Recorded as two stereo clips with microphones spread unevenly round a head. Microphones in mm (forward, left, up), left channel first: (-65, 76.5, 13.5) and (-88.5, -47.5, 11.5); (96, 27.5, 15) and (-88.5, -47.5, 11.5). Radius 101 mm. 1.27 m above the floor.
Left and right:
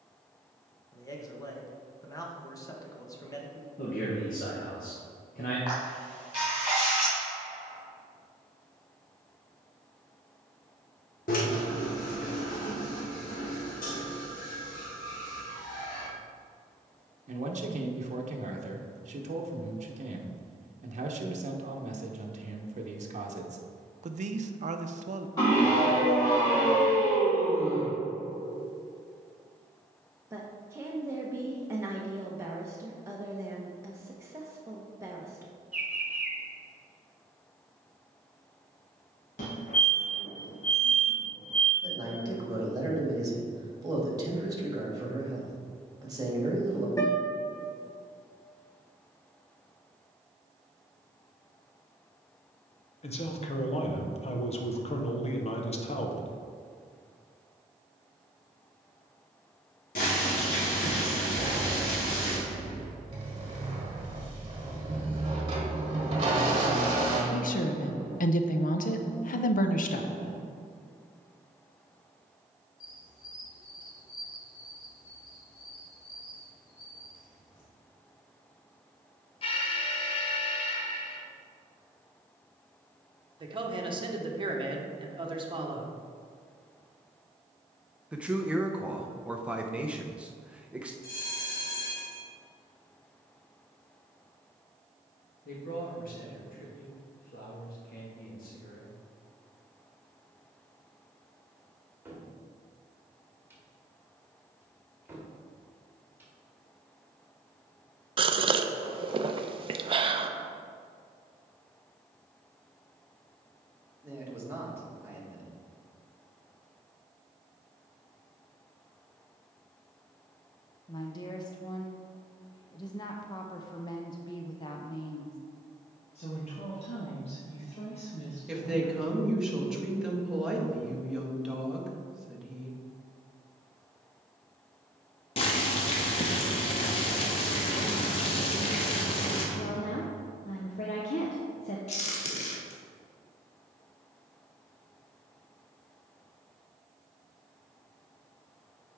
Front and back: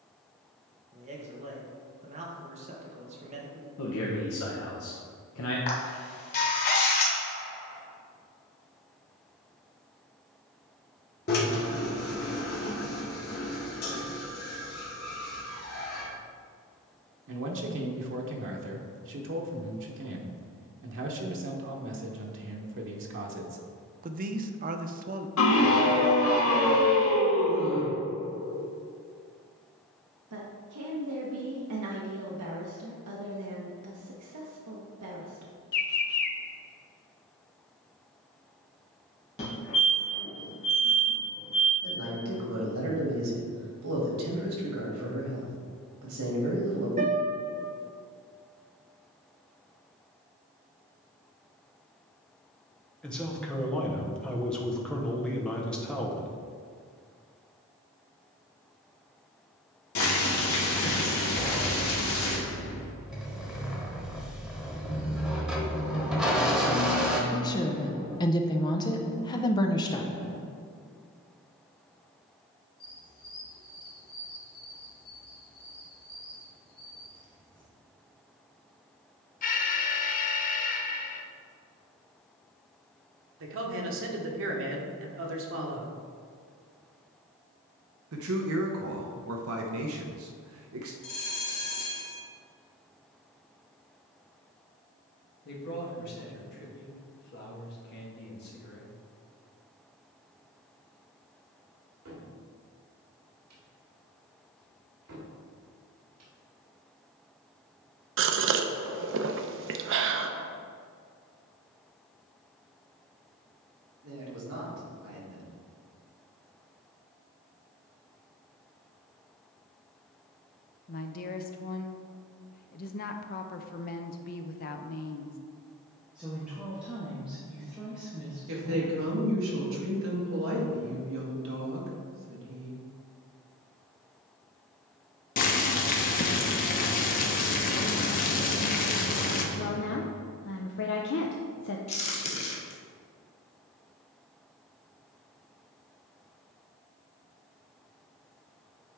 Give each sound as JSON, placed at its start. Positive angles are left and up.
{"t": 0.9, "sound": "a man speaking", "azimuth_deg": 145, "distance_m": 1.4}
{"t": 3.8, "sound": "a man speaking", "azimuth_deg": 40, "distance_m": 1.0}
{"t": 5.7, "sound": "a camera shutter", "azimuth_deg": -15, "distance_m": 2.0}
{"t": 11.3, "sound": "a drill", "azimuth_deg": 65, "distance_m": 1.6}
{"t": 17.3, "sound": "a man speaking", "azimuth_deg": -130, "distance_m": 0.9}
{"t": 24.0, "sound": "a man speaking", "azimuth_deg": -115, "distance_m": 0.6}
{"t": 25.4, "sound": "a scream", "azimuth_deg": 5, "distance_m": 2.5}
{"t": 30.3, "sound": "a woman speaking", "azimuth_deg": -170, "distance_m": 0.9}
{"t": 35.7, "sound": "a bird", "azimuth_deg": -15, "distance_m": 0.6}
{"t": 39.4, "sound": "a fire alarm", "azimuth_deg": 80, "distance_m": 2.5}
{"t": 41.8, "sound": "a man speaking", "azimuth_deg": -160, "distance_m": 2.5}
{"t": 47.0, "sound": "a guitar", "azimuth_deg": 145, "distance_m": 1.8}
{"t": 53.0, "sound": "a man speaking", "azimuth_deg": 110, "distance_m": 1.0}
{"t": 60.0, "sound": "boiling", "azimuth_deg": 40, "distance_m": 2.5}
{"t": 61.4, "sound": "a sliding door", "azimuth_deg": -70, "distance_m": 1.2}
{"t": 67.3, "sound": "a woman speaking", "azimuth_deg": 95, "distance_m": 0.7}
{"t": 72.8, "sound": "a squeak", "azimuth_deg": 90, "distance_m": 2.0}
{"t": 79.4, "sound": "an alarm", "azimuth_deg": 50, "distance_m": 0.7}
{"t": 83.4, "sound": "a man speaking", "azimuth_deg": -150, "distance_m": 1.2}
{"t": 88.1, "sound": "a man speaking", "azimuth_deg": 180, "distance_m": 0.7}
{"t": 91.0, "sound": "a bell", "azimuth_deg": 55, "distance_m": 2.0}
{"t": 95.5, "sound": "a man speaking", "azimuth_deg": 65, "distance_m": 1.7}
{"t": 102.0, "sound": "a cupboard door", "azimuth_deg": -175, "distance_m": 1.9}
{"t": 108.2, "sound": "a gasp", "azimuth_deg": -145, "distance_m": 0.5}
{"t": 114.0, "sound": "a man speaking", "azimuth_deg": -170, "distance_m": 2.0}
{"t": 120.9, "sound": "a woman speaking", "azimuth_deg": 35, "distance_m": 0.6}
{"t": 126.2, "sound": "a woman speaking", "azimuth_deg": 115, "distance_m": 1.2}
{"t": 128.5, "sound": "a woman speaking", "azimuth_deg": 175, "distance_m": 1.9}
{"t": 135.4, "sound": "boiling", "azimuth_deg": 50, "distance_m": 0.8}
{"t": 139.6, "sound": "a woman speaking", "azimuth_deg": 45, "distance_m": 0.5}
{"t": 141.9, "sound": "a crack", "azimuth_deg": 75, "distance_m": 1.1}